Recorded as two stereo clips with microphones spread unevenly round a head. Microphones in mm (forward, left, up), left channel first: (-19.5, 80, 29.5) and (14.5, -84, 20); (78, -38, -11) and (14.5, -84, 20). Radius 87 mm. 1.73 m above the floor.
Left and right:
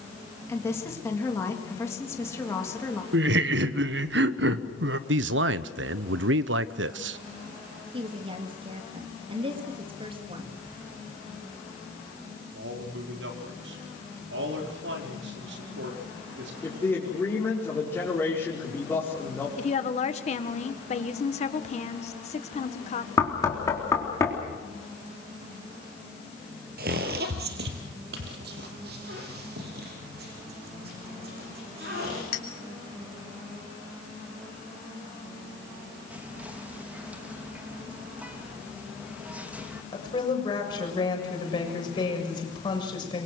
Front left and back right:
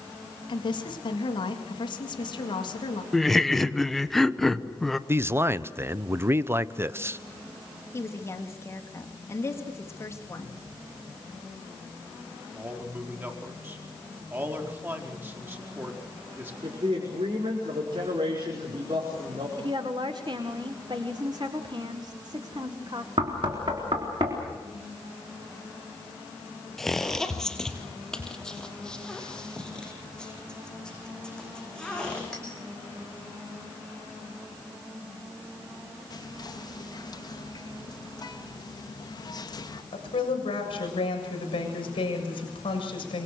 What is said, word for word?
And this has been her life ever since Mister Rossiter left. These lines, then, would read like this. He was a young scarecrow, and this was his first one. All are moving upwards. All are climbing to support this. If the agreement of a generation could be thus annulled. If you have a large family, by using several cans, six pounds of coffee. A thrill of rapture ran through the banker's veins as he plunged his finger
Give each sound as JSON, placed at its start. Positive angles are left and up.
{"t": 0.5, "sound": "a woman speaking", "azimuth_deg": 25, "distance_m": 3.5}
{"t": 3.1, "sound": "laughter", "azimuth_deg": -55, "distance_m": 1.2}
{"t": 5.1, "sound": "a man speaking", "azimuth_deg": -90, "distance_m": 1.0}
{"t": 7.9, "sound": "a woman speaking", "azimuth_deg": -20, "distance_m": 3.0}
{"t": 12.6, "sound": "a man speaking", "azimuth_deg": -85, "distance_m": 5.0}
{"t": 16.6, "sound": "a man speaking", "azimuth_deg": 175, "distance_m": 5.0}
{"t": 19.6, "sound": "a woman speaking", "azimuth_deg": 150, "distance_m": 1.8}
{"t": 23.2, "sound": "knocking", "azimuth_deg": 175, "distance_m": 3.5}
{"t": 26.8, "sound": "footsteps", "azimuth_deg": -70, "distance_m": 2.5}
{"t": 32.3, "sound": "a clink", "azimuth_deg": 130, "distance_m": 3.0}
{"t": 36.1, "sound": "whispering", "azimuth_deg": 5, "distance_m": 2.5}
{"t": 39.9, "sound": "a woman speaking", "azimuth_deg": 40, "distance_m": 7.0}